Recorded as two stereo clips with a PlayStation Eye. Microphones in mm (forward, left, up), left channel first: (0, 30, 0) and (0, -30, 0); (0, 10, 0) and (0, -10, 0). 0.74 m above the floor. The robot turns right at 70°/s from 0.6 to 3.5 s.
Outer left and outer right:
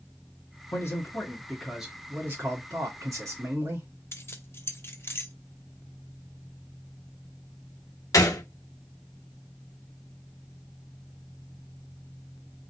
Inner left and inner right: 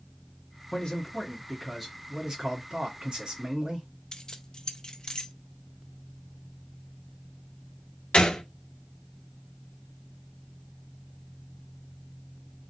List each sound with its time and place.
0.7 s a man speaking: 110° left, 1.8 m; by 3.9 s 55° right, 1.8 m
4.1 s keys jangling: 40° left (ahead or behind), 0.5 m
8.1 s a gunshot: 75° left (ahead or behind), 1.0 m